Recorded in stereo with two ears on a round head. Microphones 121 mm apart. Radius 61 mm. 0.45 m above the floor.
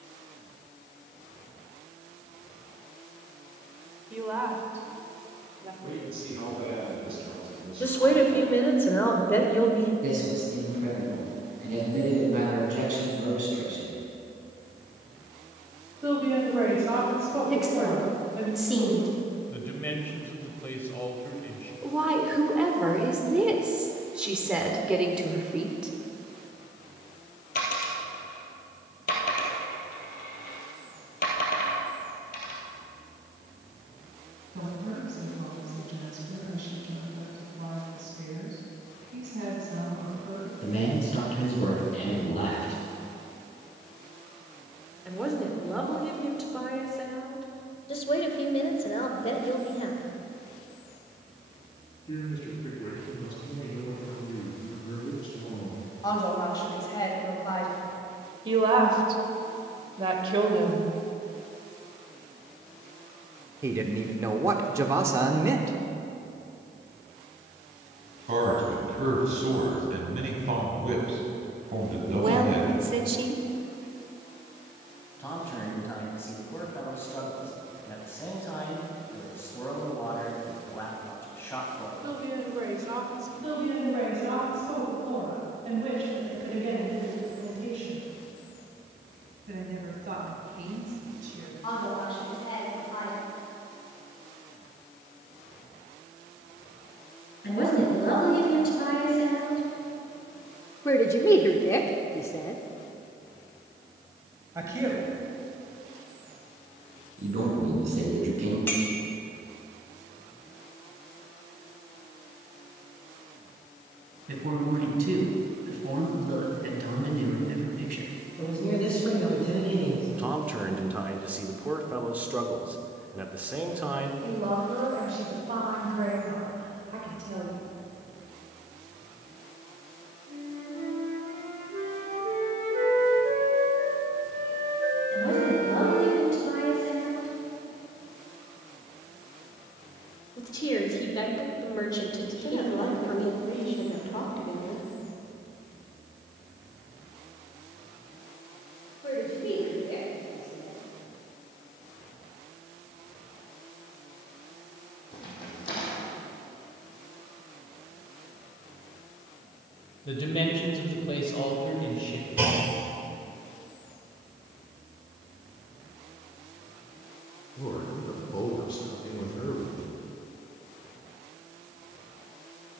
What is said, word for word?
You laughed. Wait and see how bad this turns in this Just wait a few scenario. minutes and I'll bet you'll be. This was incredible and admitted my rejection frustration. Explain. Seemed. The dimensions of the place altered, and she. Why, whoever is this? She said, getting to her feet. Perhaps Nicole suggested I should join them to fly up the stairs. He's had some unheard The man stopped his work and laughed. And wasn't it lovely of you to buy us out? Just wait a few minutes and I'll bet you'll be happy. Dear Mister Pickwick, you must tell me no one heard you. You were very strong. Enjolras shook his head and replied, He laughed. That killed him. He didn't even know what Javasan meant. Cards with curved swords and many-pronged whips formed a double well, head. Said she. Tom turned in time to see the poor fellow's struggles, and at the same time, there was a swirl in the water as the black launch shot forward. Sylvia and Grace often, Sylvia and Grace often spoke of Flora and wished that they could again visit the plantation. But I never thought of Kane's tears. Enjolras shook his head and replied, And wasn't it lovely of you to buy us out? Where did you meet her, Dick? He said. Akira. You don't mean to say that you came to me? Before morning two, the form of Lilith had dawned anew in her picture. It was near this window, Lieutenant Higgins. Tom turned in time to see the poor fellow's struggles, and at the same time... You love her, and she's a fine grandma. I can tell you. And wasn't it lovely of you to buy us out? With tears, he begged the merchant to take a life from him. He should have talked to him. Where did you meet her, Dick? The dimensions of the place altered and shifted. Lord, the boat or something with her.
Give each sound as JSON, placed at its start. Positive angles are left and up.
{"t": 4.1, "sound": "a woman speaking", "side_deg": -10, "distance_m": 1.5}
{"t": 5.8, "sound": "a man speaking", "side_deg": -45, "distance_m": 4.0}
{"t": 7.8, "sound": "a woman speaking", "side_deg": 15, "distance_m": 1.4}
{"t": 10.0, "sound": "a man speaking", "side_deg": -65, "distance_m": 5.0}
{"t": 16.0, "sound": "a woman speaking", "side_deg": -15, "distance_m": 2.0}
{"t": 17.5, "sound": "a woman speaking", "side_deg": 0, "distance_m": 3.0}
{"t": 19.5, "sound": "a man speaking", "side_deg": 15, "distance_m": 1.5}
{"t": 21.8, "sound": "a woman speaking", "side_deg": -10, "distance_m": 1.0}
{"t": 27.6, "sound": "a dropped coin", "side_deg": 70, "distance_m": 2.0}
{"t": 34.5, "sound": "a woman speaking", "side_deg": -65, "distance_m": 4.0}
{"t": 40.6, "sound": "a man speaking", "side_deg": 50, "distance_m": 4.5}
{"t": 45.0, "sound": "a woman speaking", "side_deg": 0, "distance_m": 1.2}
{"t": 47.9, "sound": "a woman speaking", "side_deg": 40, "distance_m": 1.2}
{"t": 52.0, "sound": "a man speaking", "side_deg": 30, "distance_m": 3.5}
{"t": 56.0, "sound": "a woman speaking", "side_deg": 30, "distance_m": 2.5}
{"t": 58.5, "sound": "a woman speaking", "side_deg": -40, "distance_m": 1.6}
{"t": 63.6, "sound": "a man speaking", "side_deg": -20, "distance_m": 0.9}
{"t": 68.3, "sound": "a man speaking", "side_deg": -60, "distance_m": 3.0}
{"t": 72.1, "sound": "a woman speaking", "side_deg": -40, "distance_m": 1.1}
{"t": 75.2, "sound": "a man speaking", "side_deg": 15, "distance_m": 3.0}
{"t": 82.0, "sound": "a woman speaking", "side_deg": -25, "distance_m": 1.5}
{"t": 83.4, "sound": "a woman speaking", "side_deg": -50, "distance_m": 3.0}
{"t": 89.5, "sound": "a woman speaking", "side_deg": -70, "distance_m": 3.5}
{"t": 91.6, "sound": "a woman speaking", "side_deg": 35, "distance_m": 4.5}
{"t": 97.4, "sound": "a woman speaking", "side_deg": 80, "distance_m": 4.0}
{"t": 100.8, "sound": "a woman speaking", "side_deg": 20, "distance_m": 0.7}
{"t": 104.5, "sound": "a man speaking", "side_deg": -20, "distance_m": 2.0}
{"t": 107.2, "sound": "a man speaking", "side_deg": -60, "distance_m": 4.0}
{"t": 108.7, "sound": "a clink", "side_deg": 15, "distance_m": 1.6}
{"t": 114.3, "sound": "a man speaking", "side_deg": -65, "distance_m": 3.0}
{"t": 118.4, "sound": "a man speaking", "side_deg": 10, "distance_m": 4.5}
{"t": 120.2, "sound": "a man speaking", "side_deg": -10, "distance_m": 1.0}
{"t": 124.2, "sound": "a woman speaking", "side_deg": -50, "distance_m": 1.6}
{"t": 130.3, "sound": "a flute", "side_deg": -55, "distance_m": 3.0}
{"t": 135.1, "sound": "a woman speaking", "side_deg": 60, "distance_m": 4.5}
{"t": 140.4, "sound": "a woman speaking", "side_deg": 30, "distance_m": 1.6}
{"t": 142.3, "sound": "a woman speaking", "side_deg": 45, "distance_m": 1.8}
{"t": 149.0, "sound": "a woman speaking", "side_deg": 45, "distance_m": 1.9}
{"t": 155.1, "sound": "a crack", "side_deg": 40, "distance_m": 3.0}
{"t": 160.1, "sound": "a man speaking", "side_deg": 40, "distance_m": 1.9}
{"t": 162.4, "sound": "a clunk", "side_deg": -15, "distance_m": 1.2}
{"t": 167.6, "sound": "a man speaking", "side_deg": 30, "distance_m": 1.3}